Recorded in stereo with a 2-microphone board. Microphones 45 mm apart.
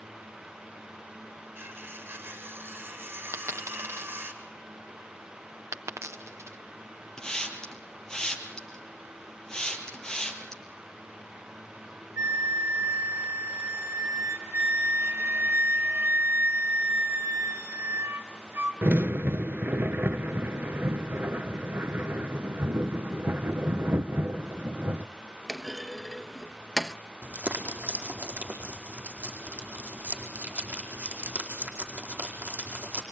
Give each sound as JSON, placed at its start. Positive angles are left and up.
{"t": 1.6, "sound": "cutlery clinking", "side_deg": -50, "distance_m": 3.5}
{"t": 3.3, "sound": "a dropped coin", "side_deg": -80, "distance_m": 1.1}
{"t": 7.2, "sound": "a hiss", "side_deg": 15, "distance_m": 4.0}
{"t": 12.2, "sound": "a flute", "side_deg": -55, "distance_m": 1.9}
{"t": 18.8, "sound": "a crack", "side_deg": -45, "distance_m": 1.0}
{"t": 25.5, "sound": "a clunk", "side_deg": 5, "distance_m": 0.7}
{"t": 27.2, "sound": "crumpling", "side_deg": -35, "distance_m": 4.5}